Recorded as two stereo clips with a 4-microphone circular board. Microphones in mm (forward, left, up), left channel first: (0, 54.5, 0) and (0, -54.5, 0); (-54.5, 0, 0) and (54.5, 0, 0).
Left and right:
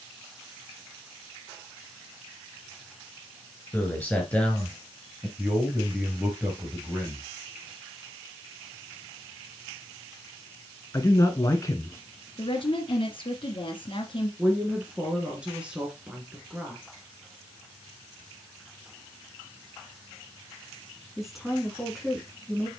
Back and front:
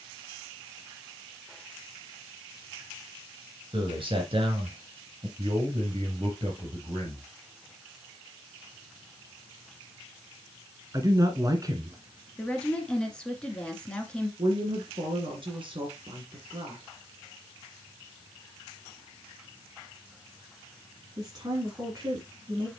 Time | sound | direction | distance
3.7 | a man speaking | 20° left | 2.5 m
5.4 | a man speaking | 10° right | 3 m
10.9 | a man speaking | 40° left | 1.6 m
12.4 | a woman speaking | 100° left | 1.9 m
14.4 | a woman speaking | 15° right | 2 m
21.2 | a woman speaking | 5° right | 1.6 m